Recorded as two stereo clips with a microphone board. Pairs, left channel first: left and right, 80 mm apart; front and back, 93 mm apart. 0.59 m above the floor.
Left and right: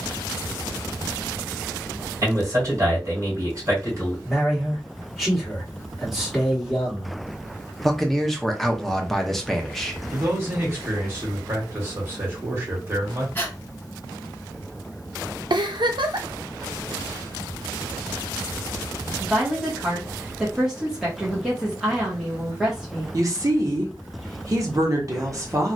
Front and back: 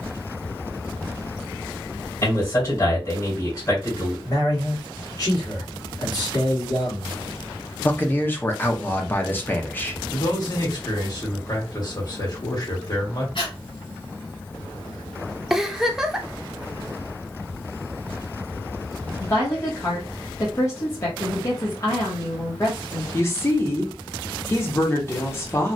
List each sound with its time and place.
2.2 s a man speaking: 45° right, 2 m
4.2 s a man speaking: 5° right, 1.7 m
7.8 s a man speaking: 5° left, 0.6 m
10.1 s a man speaking: 35° right, 1.7 m
13.3 s breathing: 25° left, 1.4 m
15.5 s a giggle: 95° right, 0.5 m
19.2 s a woman speaking: 10° right, 1.1 m
23.1 s a woman speaking: 55° right, 1.0 m